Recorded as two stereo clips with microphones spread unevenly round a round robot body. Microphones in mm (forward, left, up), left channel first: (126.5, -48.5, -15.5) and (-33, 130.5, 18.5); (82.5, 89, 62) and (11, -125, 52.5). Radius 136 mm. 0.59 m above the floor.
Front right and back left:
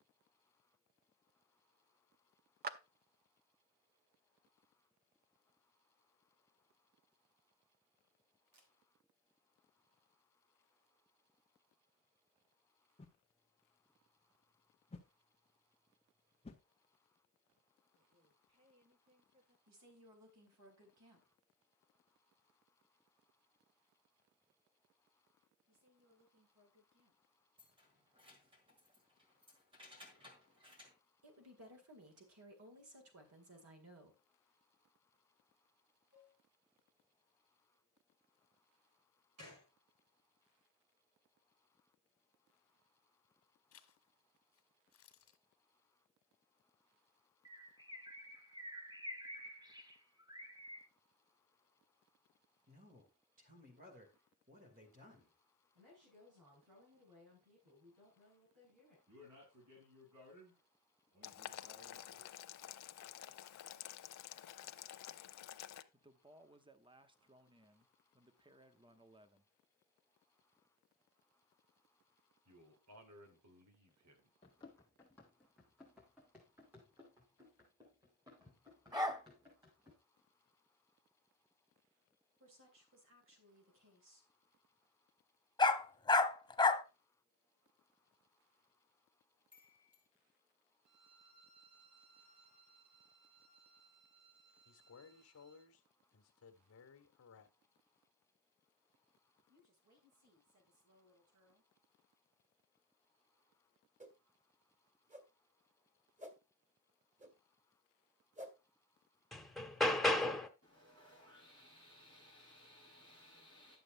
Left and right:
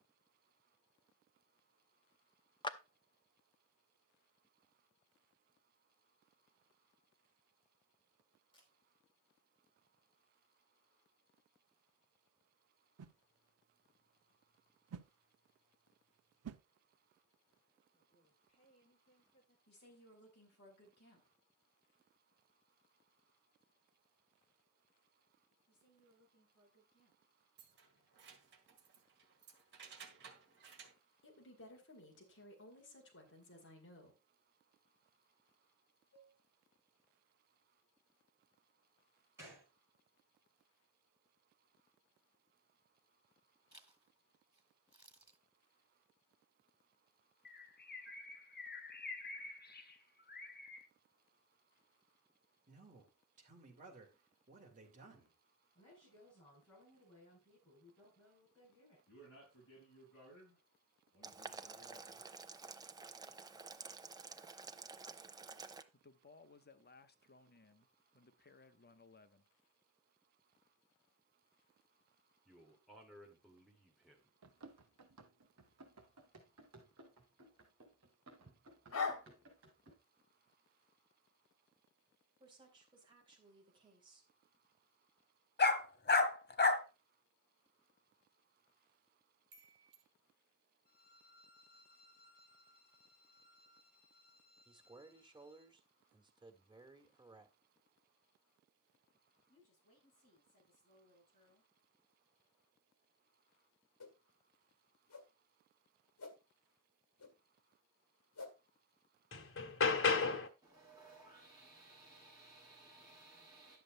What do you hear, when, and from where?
2.6 s a clap: 125° left, 0.6 m
8.5 s a camera shutter: 140° left, 3 m
13.0 s a whoosh: 115° right, 0.7 m
17.9 s a woman speaking: 130° left, 10 m
19.7 s a woman speaking: 120° left, 4.5 m
25.7 s a woman speaking: 125° left, 9 m
27.6 s keys jangling: 155° right, 1.8 m
31.2 s a woman speaking: 110° left, 2 m
36.1 s dishes clattering: 105° left, 5.5 m
39.4 s a gunshot: 170° left, 5.5 m
43.7 s a zipper: 40° right, 2.0 m
47.5 s a bird: 55° left, 1.2 m
52.7 s a man speaking: 165° right, 2.5 m
55.8 s a woman speaking: 145° left, 6 m
59.1 s a man speaking: 120° left, 5 m
61.2 s boiling: 35° right, 0.7 m
65.9 s a man speaking: 60° left, 1.0 m
72.5 s a man speaking: 160° left, 2.5 m
74.4 s running footsteps: 120° right, 1.1 m; by 79.9 s 155° right, 4.5 m
78.9 s a dog barking: 55° left, 1.6 m
82.4 s a woman speaking: straight behind, 3 m
85.6 s a dog barking: 25° left, 1.3 m
89.5 s a chime: 145° right, 1.9 m
90.8 s a violin: 125° left, 2.5 m
94.7 s a man speaking: 40° right, 1.6 m
99.5 s a woman speaking: 130° left, 8.5 m
104.0 s a whoosh: 70° left, 1.8 m
109.3 s hammering: 40° left, 1.2 m
110.6 s sawing: 175° left, 5 m